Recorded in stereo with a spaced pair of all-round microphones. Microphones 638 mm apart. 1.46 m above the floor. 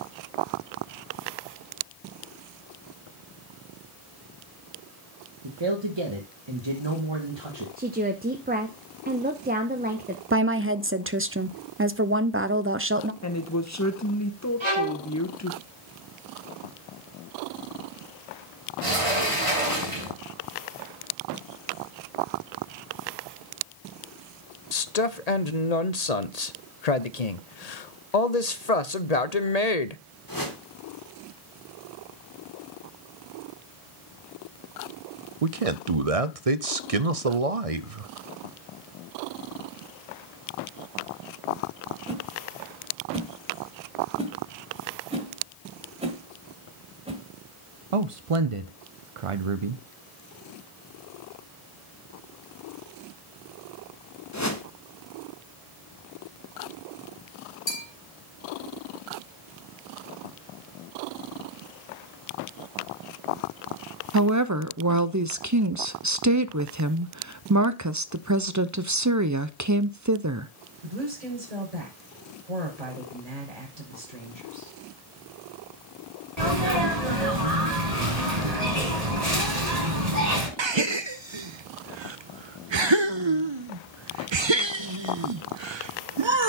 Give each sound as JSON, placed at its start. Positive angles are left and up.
{"t": 5.4, "sound": "a man speaking", "side_deg": -40, "distance_m": 1.5}
{"t": 7.8, "sound": "a woman speaking", "side_deg": -15, "distance_m": 0.9}
{"t": 10.3, "sound": "a woman speaking", "side_deg": -20, "distance_m": 0.6}
{"t": 13.2, "sound": "a woman speaking", "side_deg": 25, "distance_m": 1.2}
{"t": 14.6, "sound": "a violin", "side_deg": -45, "distance_m": 3.5}
{"t": 18.8, "sound": "a sliding door", "side_deg": -55, "distance_m": 5.5}
{"t": 24.7, "sound": "a man speaking", "side_deg": 75, "distance_m": 0.7}
{"t": 30.3, "sound": "a whoosh", "side_deg": 30, "distance_m": 1.8}
{"t": 35.4, "sound": "a man speaking", "side_deg": -65, "distance_m": 0.6}
{"t": 42.1, "sound": "a whoosh", "side_deg": -10, "distance_m": 1.7}
{"t": 47.9, "sound": "a man speaking", "side_deg": -55, "distance_m": 0.6}
{"t": 54.3, "sound": "a whoosh", "side_deg": 25, "distance_m": 1.2}
{"t": 57.7, "sound": "a bell", "side_deg": 65, "distance_m": 2.5}
{"t": 64.1, "sound": "a woman speaking", "side_deg": -30, "distance_m": 0.5}
{"t": 70.8, "sound": "a woman speaking", "side_deg": -75, "distance_m": 6.0}
{"t": 76.4, "sound": "a sneeze", "side_deg": -70, "distance_m": 6.5}
{"t": 80.6, "sound": "a gasp", "side_deg": -45, "distance_m": 0.6}